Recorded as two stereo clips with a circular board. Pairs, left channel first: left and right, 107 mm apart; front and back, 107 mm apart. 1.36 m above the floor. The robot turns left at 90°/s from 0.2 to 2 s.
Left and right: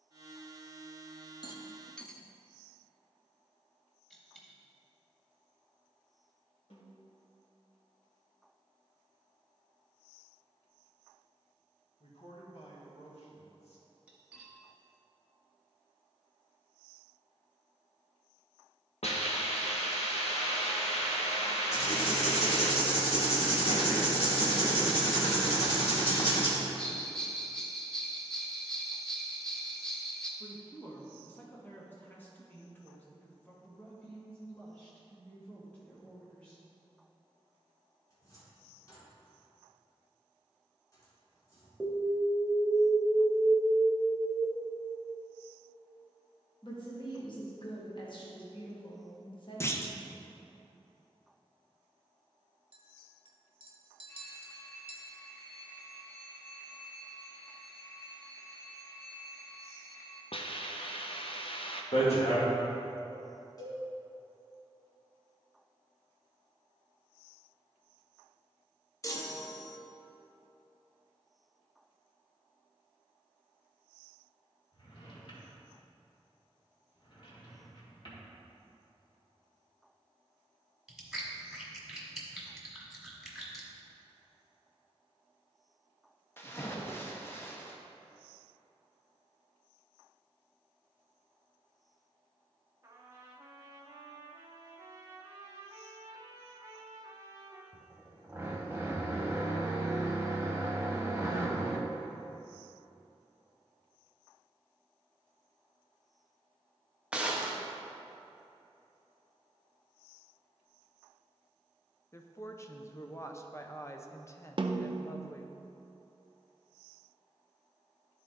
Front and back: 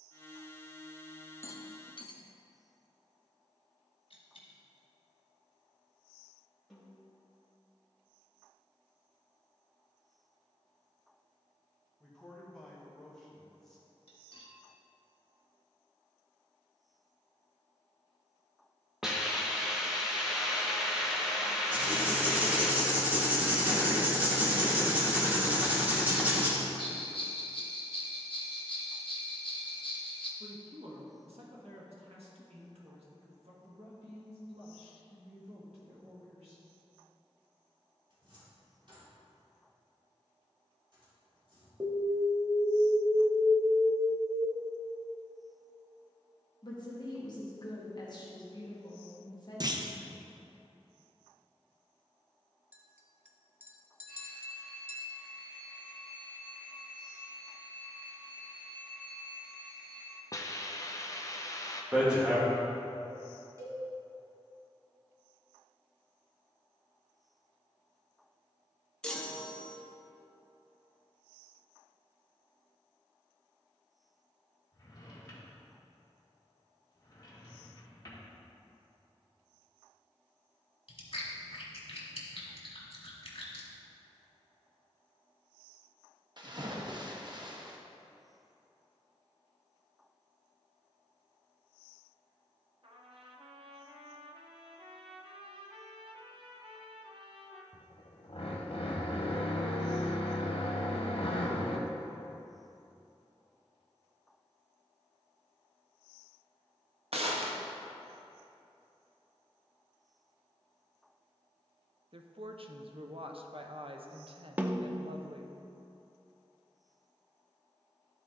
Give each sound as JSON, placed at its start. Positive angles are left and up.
{"t": 1.4, "sound": "a rattle", "azimuth_deg": 60, "distance_m": 0.7}
{"t": 4.1, "sound": "a dropped coin", "azimuth_deg": 5, "distance_m": 2.0}
{"t": 6.7, "sound": "a snare drum", "azimuth_deg": 90, "distance_m": 2.5}
{"t": 12.0, "sound": "a man speaking", "azimuth_deg": 85, "distance_m": 2.0}
{"t": 14.1, "sound": "cutlery clinking", "azimuth_deg": -10, "distance_m": 1.3}
{"t": 19.0, "sound": "a hiss", "azimuth_deg": 95, "distance_m": 1.2}
{"t": 21.7, "sound": "writing", "azimuth_deg": 110, "distance_m": 1.9}
{"t": 26.8, "sound": "a bell", "azimuth_deg": 5, "distance_m": 1.1}
{"t": 30.4, "sound": "a man speaking", "azimuth_deg": 160, "distance_m": 1.6}
{"t": 33.6, "sound": "a woman speaking", "azimuth_deg": 165, "distance_m": 2.0}
{"t": 38.1, "sound": "a cupboard door", "azimuth_deg": 145, "distance_m": 2.0}
{"t": 41.8, "sound": "an alarm", "azimuth_deg": -165, "distance_m": 1.1}
{"t": 46.6, "sound": "a woman speaking", "azimuth_deg": 50, "distance_m": 1.4}
{"t": 49.6, "sound": "a clunk", "azimuth_deg": 145, "distance_m": 0.5}
{"t": 52.7, "sound": "a clink", "azimuth_deg": -110, "distance_m": 0.9}
{"t": 54.1, "sound": "a phone ringing", "azimuth_deg": 145, "distance_m": 1.2}
{"t": 60.3, "sound": "a hiss", "azimuth_deg": 60, "distance_m": 0.7}
{"t": 61.9, "sound": "hammering", "azimuth_deg": 100, "distance_m": 1.6}
{"t": 63.6, "sound": "a cowbell", "azimuth_deg": 130, "distance_m": 1.9}
{"t": 69.0, "sound": "a chime", "azimuth_deg": 75, "distance_m": 0.9}
{"t": 74.7, "sound": "a drawer", "azimuth_deg": 55, "distance_m": 1.8}
{"t": 80.9, "sound": "chewing", "azimuth_deg": -5, "distance_m": 1.5}
{"t": 86.4, "sound": "a splash", "azimuth_deg": 150, "distance_m": 0.8}
{"t": 92.8, "sound": "a trumpet", "azimuth_deg": -150, "distance_m": 0.9}
{"t": 97.7, "sound": "a drill", "azimuth_deg": -20, "distance_m": 0.9}
{"t": 107.1, "sound": "a gunshot", "azimuth_deg": -170, "distance_m": 0.8}
{"t": 112.1, "sound": "a woman speaking", "azimuth_deg": 155, "distance_m": 0.6}
{"t": 114.6, "sound": "a snare drum", "azimuth_deg": -110, "distance_m": 0.5}